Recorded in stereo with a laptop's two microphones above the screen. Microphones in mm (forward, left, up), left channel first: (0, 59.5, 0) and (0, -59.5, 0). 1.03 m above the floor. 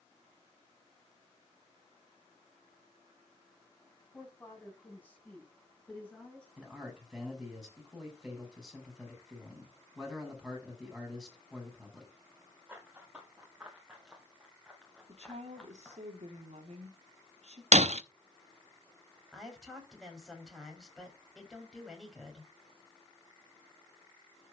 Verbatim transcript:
Poor father couldn't speak, but his eyes... In art, vanity is equally fatal to sympathetic feeling, whether on the part of the artist or the public. The child is so good and loving. She... I've talked to them sometimes, but it don't do any good.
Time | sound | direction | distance
4.1 | a woman speaking | 15° left (ahead or behind) | 6.5 m
6.6 | a man speaking | centre (ahead or behind) | 8.5 m
12.7 | running footsteps | 15° right (ahead or behind) | 7.5 m
15.1 | a woman speaking | 70° right (ahead or behind) | 3 m
17.7 | breaking glass | 70° right (ahead or behind) | 0.7 m
19.3 | a woman speaking | centre (ahead or behind) | 6.5 m